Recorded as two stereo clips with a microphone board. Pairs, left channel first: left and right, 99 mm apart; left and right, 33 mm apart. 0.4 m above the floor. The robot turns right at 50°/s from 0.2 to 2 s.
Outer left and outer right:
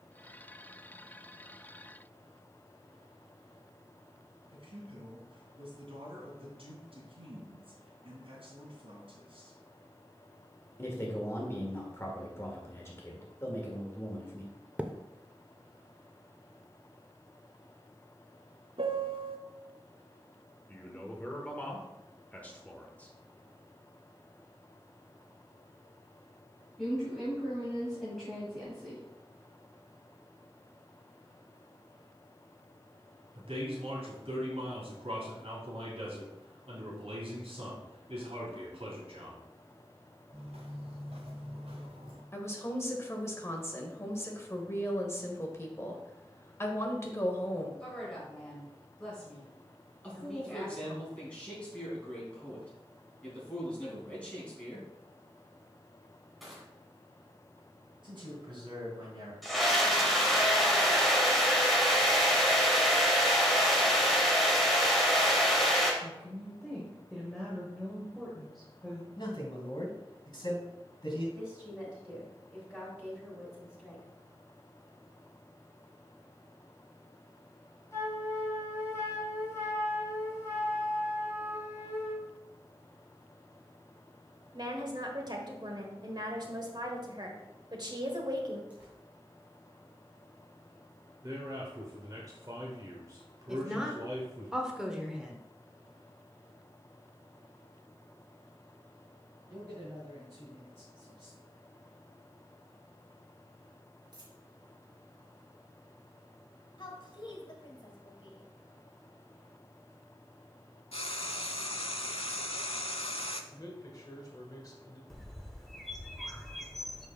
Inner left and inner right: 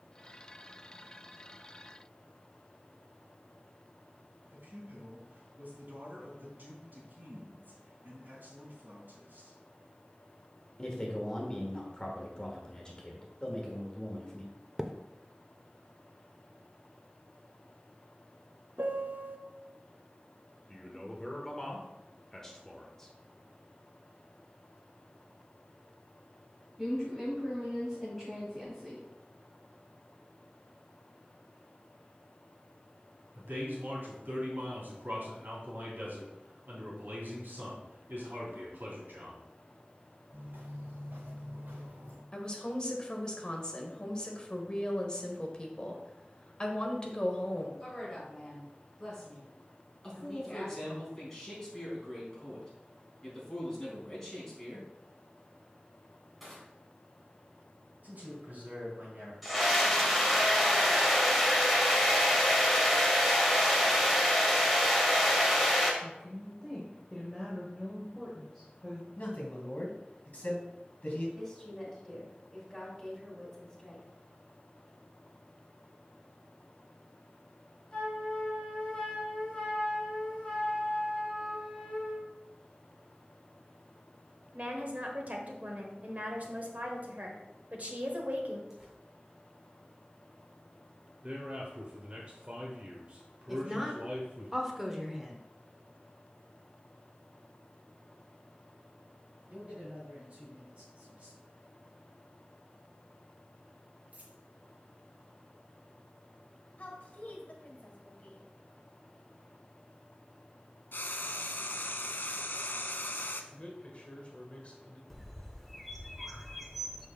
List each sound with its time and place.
4.5 s a man speaking: 70° right (ahead or behind), 3 m
10.8 s a man speaking: 25° left (ahead or behind), 1.5 m
14.8 s a thud: 15° right (ahead or behind), 0.5 m
18.8 s a piano: 70° right (ahead or behind), 0.6 m
20.7 s a man speaking: 15° left (ahead or behind), 1.1 m
26.8 s a woman speaking: centre (ahead or behind), 2.5 m
33.4 s a man speaking: 70° right (ahead or behind), 3 m
40.3 s footsteps: 85° right, 3.5 m; by 42.2 s 70° right (ahead or behind), 2.0 m
42.3 s a woman speaking: 25° left (ahead or behind), 1.3 m
47.8 s a woman speaking: 5° left (ahead or behind), 1.8 m
50.0 s a man speaking: 10° left (ahead or behind), 3.5 m
56.4 s crushing: centre (ahead or behind), 2.5 m
58.0 s a man speaking: 50° right (ahead or behind), 3.5 m
59.4 s a scream: centre (ahead or behind), 2 m
66.0 s a woman speaking: centre (ahead or behind), 1.3 m
69.2 s a man speaking: 45° left (ahead or behind), 3 m
71.3 s a woman speaking: 5° right (ahead or behind), 1.8 m
77.9 s a flute: 30° left (ahead or behind), 2.5 m
84.5 s a woman speaking: 45° right (ahead or behind), 1.3 m
88.7 s tearing paper: 15° right (ahead or behind), 2.5 m
91.2 s a man speaking: 40° right (ahead or behind), 1.1 m
93.5 s a woman speaking: 5° right (ahead or behind), 1.0 m
99.5 s a man speaking: 30° right (ahead or behind), 2.5 m
104.1 s a dropped coin: 45° right (ahead or behind), 2 m
106.8 s a woman speaking: 50° left (ahead or behind), 1.9 m
110.9 s frying: 75° left (ahead or behind), 0.6 m
113.5 s a man speaking: 40° left (ahead or behind), 1.5 m
115.1 s a bird: centre (ahead or behind), 0.8 m